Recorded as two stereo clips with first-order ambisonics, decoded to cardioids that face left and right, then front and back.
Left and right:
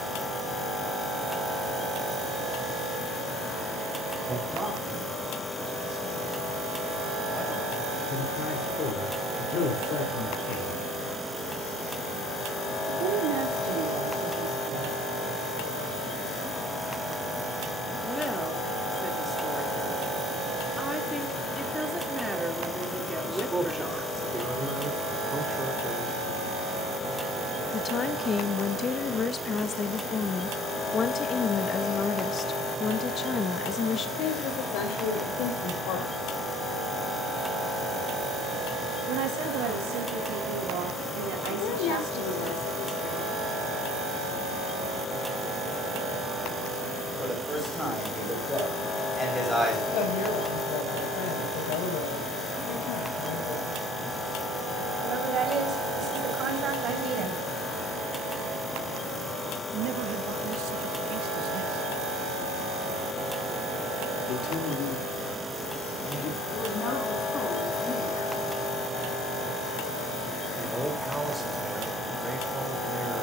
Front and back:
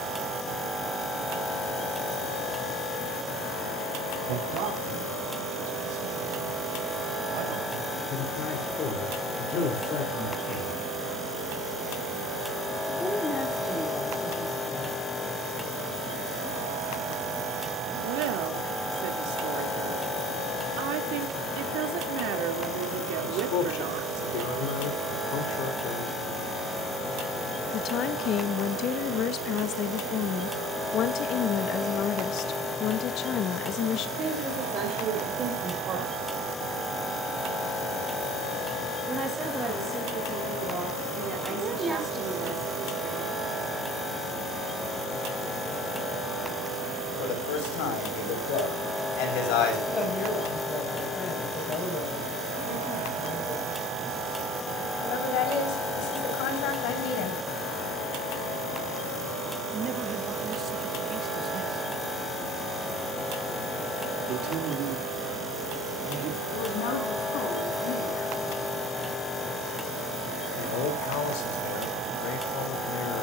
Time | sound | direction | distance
4.3 | a man speaking | 165° right | 7 m
8.1 | a man speaking | 40° left | 3.5 m
12.9 | a woman speaking | 80° right | 3 m
18.0 | a woman speaking | straight behind | 2.5 m
23.2 | a man speaking | 10° right | 3.5 m
27.7 | a woman speaking | 30° left | 1.0 m
34.2 | a woman speaking | 120° left | 4.5 m
39.1 | a woman speaking | 95° right | 7 m
41.5 | a woman speaking | 105° left | 3 m
47.2 | a man speaking | straight ahead | 6.5 m
49.9 | a woman speaking | 70° left | 6 m
54.9 | a woman speaking | 30° right | 5 m
59.7 | a man speaking | 115° right | 1.6 m
64.3 | a man speaking | 135° left | 2.5 m
66.5 | a woman speaking | 20° left | 9.5 m
70.6 | a man speaking | 5° right | 3 m